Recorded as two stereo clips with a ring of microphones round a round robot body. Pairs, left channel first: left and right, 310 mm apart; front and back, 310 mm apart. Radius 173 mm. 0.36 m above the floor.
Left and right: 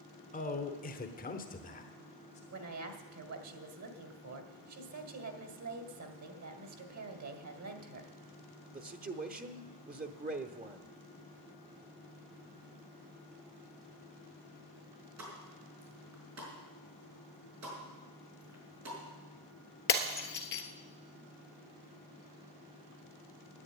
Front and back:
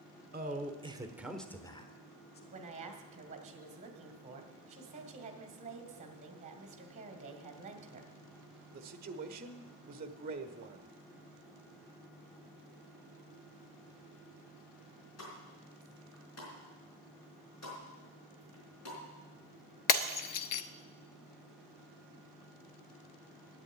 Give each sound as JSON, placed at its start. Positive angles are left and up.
{"t": 0.3, "sound": "a man speaking", "azimuth_deg": 140, "distance_m": 1.2}
{"t": 2.5, "sound": "a woman speaking", "azimuth_deg": -115, "distance_m": 2.0}
{"t": 8.7, "sound": "a man speaking", "azimuth_deg": -135, "distance_m": 1.0}
{"t": 15.2, "sound": "a pop", "azimuth_deg": -45, "distance_m": 4.5}
{"t": 19.9, "sound": "breaking glass", "azimuth_deg": 30, "distance_m": 0.8}